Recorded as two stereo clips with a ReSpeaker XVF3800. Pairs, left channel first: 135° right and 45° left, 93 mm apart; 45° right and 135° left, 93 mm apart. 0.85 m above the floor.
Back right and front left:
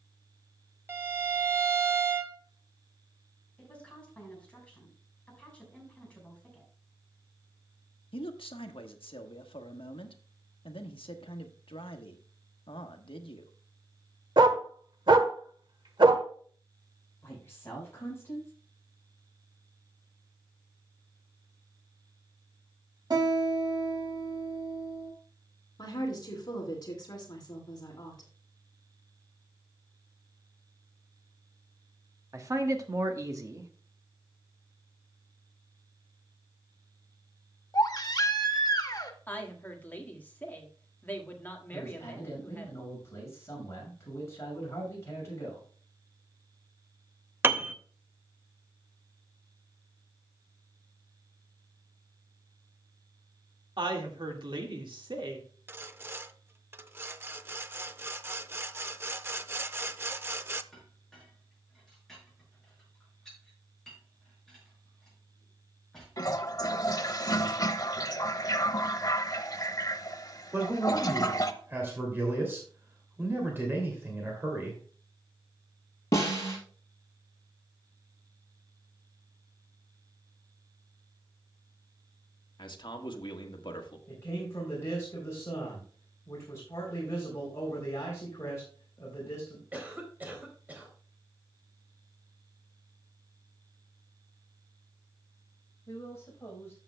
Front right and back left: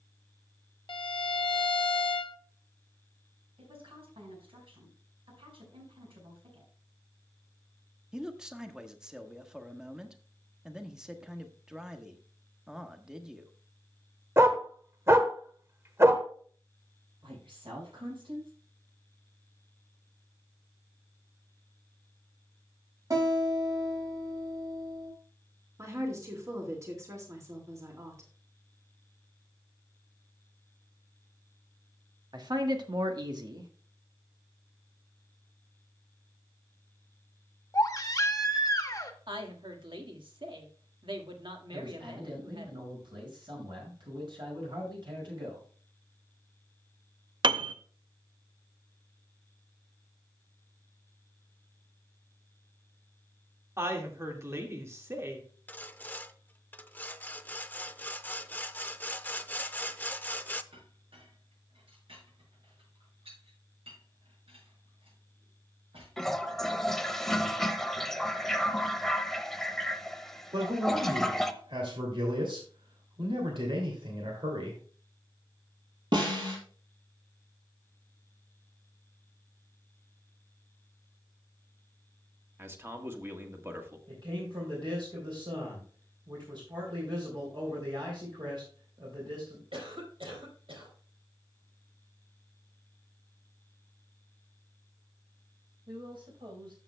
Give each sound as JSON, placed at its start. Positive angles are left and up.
{"t": 0.9, "sound": "a violin", "azimuth_deg": -20, "distance_m": 0.7}
{"t": 3.6, "sound": "a woman speaking", "azimuth_deg": 150, "distance_m": 5.0}
{"t": 8.1, "sound": "a man speaking", "azimuth_deg": -145, "distance_m": 1.2}
{"t": 14.4, "sound": "a dog barking", "azimuth_deg": 75, "distance_m": 1.1}
{"t": 17.2, "sound": "a woman speaking", "azimuth_deg": 160, "distance_m": 6.0}
{"t": 23.1, "sound": "a guitar", "azimuth_deg": 85, "distance_m": 5.5}
{"t": 25.8, "sound": "a woman speaking", "azimuth_deg": -170, "distance_m": 2.0}
{"t": 32.3, "sound": "a man speaking", "azimuth_deg": 95, "distance_m": 1.3}
{"t": 37.7, "sound": "a baby crying", "azimuth_deg": -95, "distance_m": 1.1}
{"t": 39.3, "sound": "a woman speaking", "azimuth_deg": 155, "distance_m": 1.6}
{"t": 41.7, "sound": "a man speaking", "azimuth_deg": 165, "distance_m": 5.5}
{"t": 47.4, "sound": "a piano", "azimuth_deg": 110, "distance_m": 0.6}
{"t": 53.8, "sound": "a woman speaking", "azimuth_deg": 75, "distance_m": 1.8}
{"t": 55.7, "sound": "sawing", "azimuth_deg": 5, "distance_m": 0.5}
{"t": 60.7, "sound": "a clink", "azimuth_deg": 140, "distance_m": 6.5}
{"t": 66.2, "sound": "a toilet flushing", "azimuth_deg": -125, "distance_m": 0.7}
{"t": 70.5, "sound": "a man speaking", "azimuth_deg": 110, "distance_m": 2.5}
{"t": 76.1, "sound": "a snare drum", "azimuth_deg": 170, "distance_m": 4.0}
{"t": 82.6, "sound": "a man speaking", "azimuth_deg": -165, "distance_m": 1.5}
{"t": 84.1, "sound": "a man speaking", "azimuth_deg": 165, "distance_m": 3.5}
{"t": 89.7, "sound": "a cough", "azimuth_deg": 115, "distance_m": 4.0}
{"t": 95.9, "sound": "a woman speaking", "azimuth_deg": 165, "distance_m": 4.5}